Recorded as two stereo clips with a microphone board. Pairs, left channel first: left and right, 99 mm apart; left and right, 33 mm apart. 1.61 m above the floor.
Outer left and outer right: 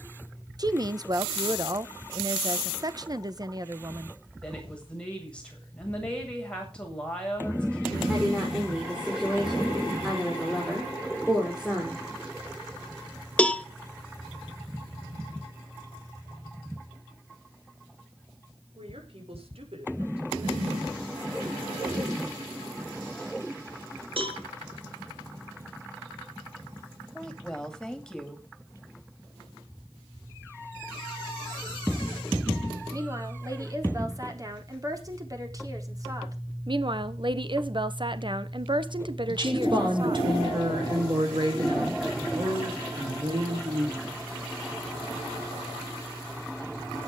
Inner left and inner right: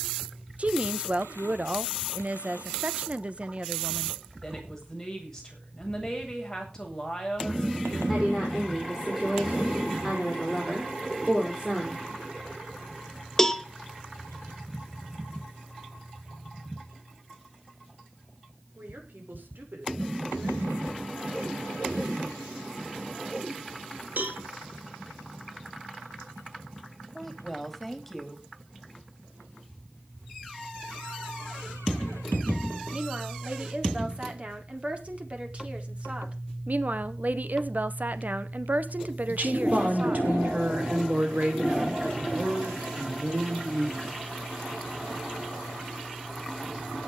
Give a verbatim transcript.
She means well through it all and is as affectionate as any other woman. Then it was the Navy's turn, and the Navy had to lie on its... I do not envy the situation, either as a lover or a son. Were your people stupid? Quite well, thank you. Meanwhile, Lady Isabel sat down and burst into bitter tears and sobbed. Meanwhile, Lady Isabel sat down and burst into bitter tears and sobbed. The bond between her and Lord Reginald had grown and grown weak.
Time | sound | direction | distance
0.6 | a woman speaking | 40° right (ahead or behind) | 1.0 m
4.4 | a woman speaking | 10° left (ahead or behind) | 8 m
8.1 | a woman speaking | 5° right (ahead or behind) | 4.5 m
13.4 | a cowbell | 15° left (ahead or behind) | 1.3 m
18.8 | a woman speaking | 80° right | 5.5 m
24.2 | a cowbell | 65° right (ahead or behind) | 3.5 m
27.1 | a woman speaking | 5° left (ahead or behind) | 3.5 m
32.9 | a woman speaking | 40° right (ahead or behind) | 4 m
36.7 | a woman speaking | 55° right (ahead or behind) | 1.3 m
39.3 | a woman speaking | 55° right (ahead or behind) | 5.5 m
42.1 | a man speaking | 45° right (ahead or behind) | 3.5 m